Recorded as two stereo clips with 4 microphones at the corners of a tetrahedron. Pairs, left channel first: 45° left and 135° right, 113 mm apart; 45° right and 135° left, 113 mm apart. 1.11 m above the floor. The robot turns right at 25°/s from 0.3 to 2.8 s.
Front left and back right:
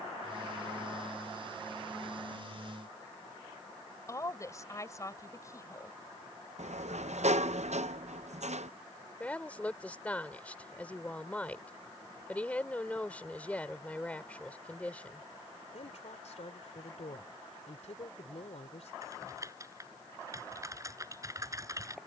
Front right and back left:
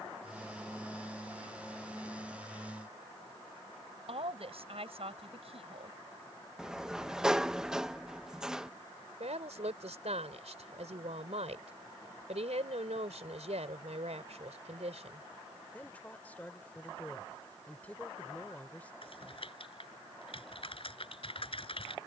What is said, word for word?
All this I saw through the keyhole. Traddles looked astonished, as he well might, but he had no notion as yet of my rapturous condition. Then Trot started for the door, and Tiggle could no longer see.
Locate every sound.
4.1 s a woman speaking: 105° left
6.6 s a sliding door: 140° right
9.2 s a woman speaking: 120° left
15.7 s a woman speaking: 30° left
19.0 s typing on a keyboard: 75° right